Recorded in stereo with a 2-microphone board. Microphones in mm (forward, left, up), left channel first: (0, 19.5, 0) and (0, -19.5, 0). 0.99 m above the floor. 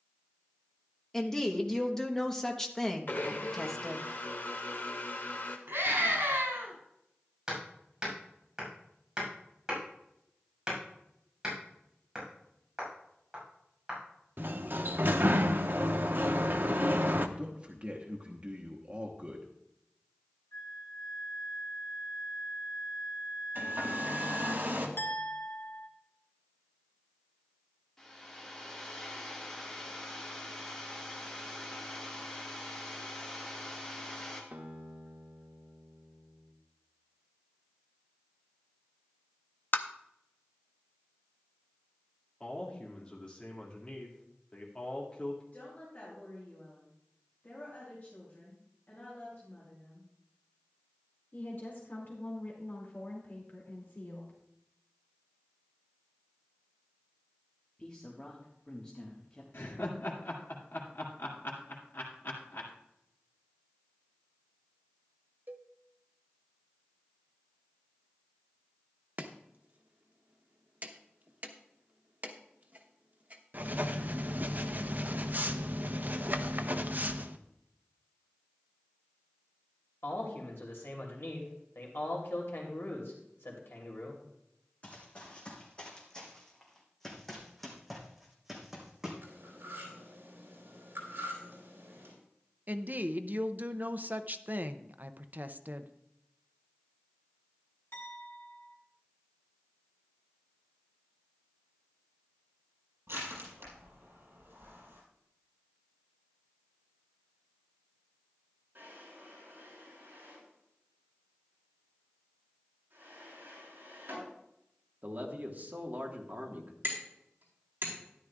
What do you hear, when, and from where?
1.1 s a woman speaking: 10° left (ahead or behind), 1.1 m
3.1 s a blender: 55° left (ahead or behind), 1.1 m
5.7 s a scream: 70° right (ahead or behind), 5.5 m
7.5 s hammering: 20° right (ahead or behind), 6 m
14.4 s a sliding door: 55° right (ahead or behind), 0.6 m
17.4 s a man speaking: 35° right (ahead or behind), 1.0 m
20.5 s a flute: 80° left, 2 m
23.6 s a hair dryer: 55° right (ahead or behind), 1.5 m
25.0 s a clink: 75° left (ahead or behind), 1.6 m
28.0 s a hair dryer: 15° left (ahead or behind), 1.9 m
34.5 s a guitar: 45° right (ahead or behind), 1.4 m
39.7 s tapping: 55° left (ahead or behind), 0.6 m
42.4 s a man speaking: 25° left (ahead or behind), 2 m
45.5 s a woman speaking: 45° left (ahead or behind), 5.5 m
51.3 s a woman speaking: 55° left (ahead or behind), 2.5 m
57.8 s a man speaking: 20° left (ahead or behind), 1.4 m
59.5 s laughter: 70° left (ahead or behind), 2.5 m
65.5 s a cowbell: 50° right (ahead or behind), 0.6 m
69.2 s chopping: 40° right (ahead or behind), 0.9 m
73.5 s writing: 45° right (ahead or behind), 0.6 m
80.0 s a man speaking: 70° left (ahead or behind), 3 m
84.8 s running footsteps: 35° left (ahead or behind), 3 m; by 89.1 s 15° right (ahead or behind), 3 m
89.2 s cutlery clinking: 75° right (ahead or behind), 3 m
92.7 s a woman speaking: 45° right (ahead or behind), 0.5 m
97.9 s a clink: 85° left, 2.5 m
103.1 s crushing: 80° right, 5 m
108.8 s a drawer: 55° right (ahead or behind), 6.5 m
115.0 s a man speaking: 50° right (ahead or behind), 1.5 m
116.8 s hammering: 60° right (ahead or behind), 4 m